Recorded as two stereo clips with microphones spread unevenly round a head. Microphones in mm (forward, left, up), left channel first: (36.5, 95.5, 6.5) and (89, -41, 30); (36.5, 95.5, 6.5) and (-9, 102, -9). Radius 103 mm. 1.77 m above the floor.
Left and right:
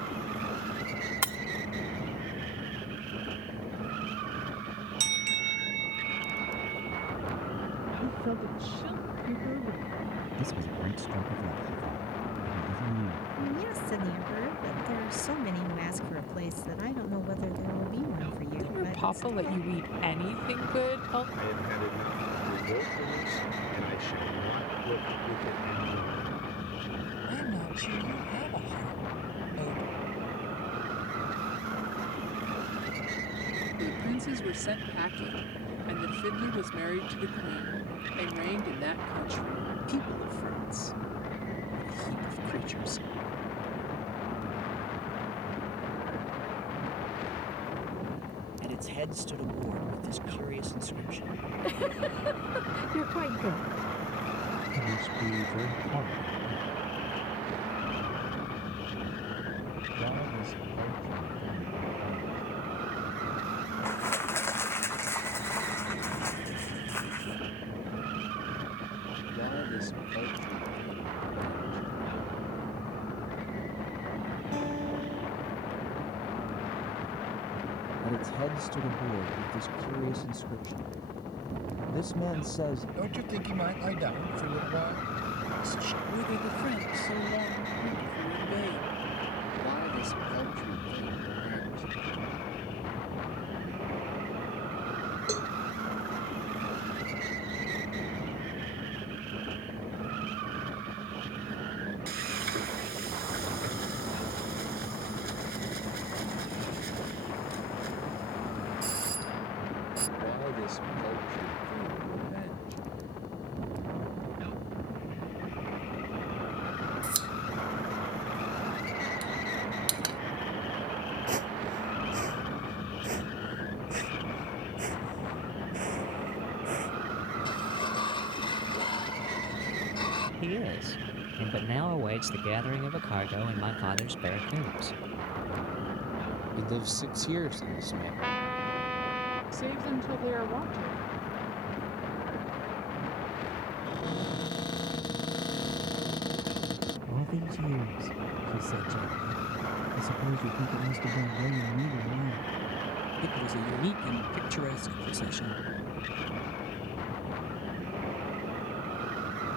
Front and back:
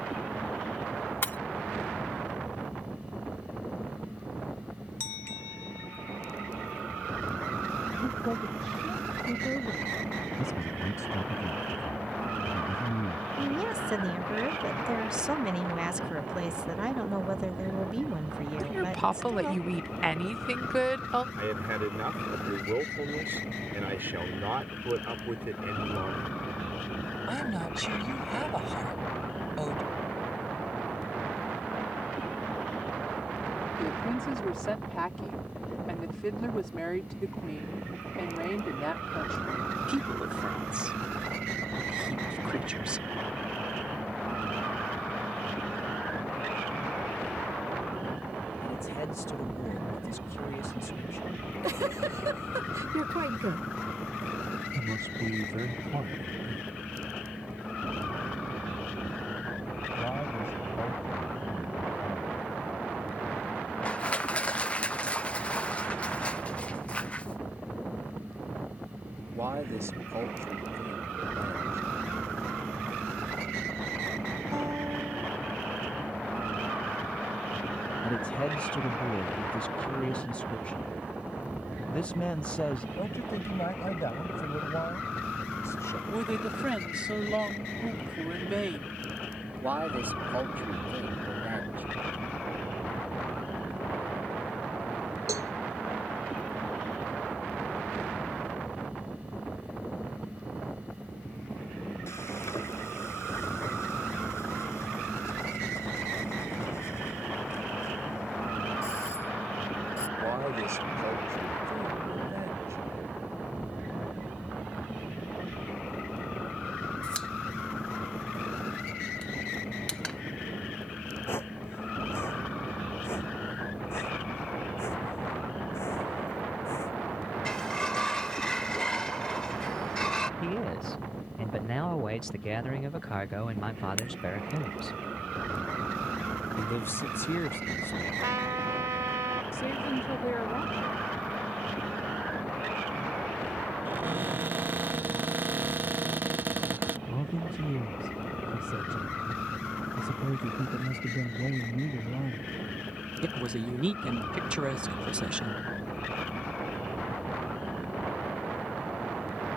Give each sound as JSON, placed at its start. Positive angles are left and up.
{"t": 1.2, "sound": "breaking glass", "azimuth_deg": 0}
{"t": 5.0, "sound": "a bell", "azimuth_deg": -50}
{"t": 8.0, "sound": "a woman speaking", "azimuth_deg": -85}
{"t": 10.4, "sound": "a man speaking", "azimuth_deg": -30}
{"t": 13.4, "sound": "a woman speaking", "azimuth_deg": 100}
{"t": 18.6, "sound": "a woman speaking", "azimuth_deg": 65}
{"t": 21.4, "sound": "a man speaking", "azimuth_deg": 125}
{"t": 27.3, "sound": "a woman speaking", "azimuth_deg": 85}
{"t": 33.8, "sound": "a woman speaking", "azimuth_deg": -90}
{"t": 39.9, "sound": "a woman speaking", "azimuth_deg": 100}
{"t": 48.6, "sound": "a man speaking", "azimuth_deg": -35}
{"t": 51.3, "sound": "a giggle", "azimuth_deg": -160}
{"t": 54.8, "sound": "a man speaking", "azimuth_deg": -145}
{"t": 60.0, "sound": "a man speaking", "azimuth_deg": -70}
{"t": 63.8, "sound": "crushing", "azimuth_deg": 35}
{"t": 69.3, "sound": "a man speaking", "azimuth_deg": 150}
{"t": 74.5, "sound": "a guitar", "azimuth_deg": -125}
{"t": 78.0, "sound": "a man speaking", "azimuth_deg": 45}
{"t": 83.0, "sound": "a man speaking", "azimuth_deg": -55}
{"t": 86.1, "sound": "a woman speaking", "azimuth_deg": 100}
{"t": 89.6, "sound": "a man speaking", "azimuth_deg": 120}
{"t": 95.3, "sound": "a cowbell", "azimuth_deg": -145}
{"t": 102.1, "sound": "frying", "azimuth_deg": -65}
{"t": 108.8, "sound": "a doorbell", "azimuth_deg": -50}
{"t": 110.2, "sound": "a man speaking", "azimuth_deg": 155}
{"t": 117.0, "sound": "a pop", "azimuth_deg": -45}
{"t": 121.3, "sound": "footsteps", "azimuth_deg": -50}
{"t": 127.5, "sound": "a sliding door", "azimuth_deg": 55}
{"t": 130.4, "sound": "a man speaking", "azimuth_deg": -65}
{"t": 134.0, "sound": "breaking glass", "azimuth_deg": 25}
{"t": 136.6, "sound": "a man speaking", "azimuth_deg": -10}
{"t": 138.2, "sound": "a trumpet", "azimuth_deg": -145}
{"t": 139.5, "sound": "a woman speaking", "azimuth_deg": -5}
{"t": 143.8, "sound": "a cupboard door", "azimuth_deg": 155}
{"t": 147.1, "sound": "a man speaking", "azimuth_deg": -60}
{"t": 153.2, "sound": "a man speaking", "azimuth_deg": 100}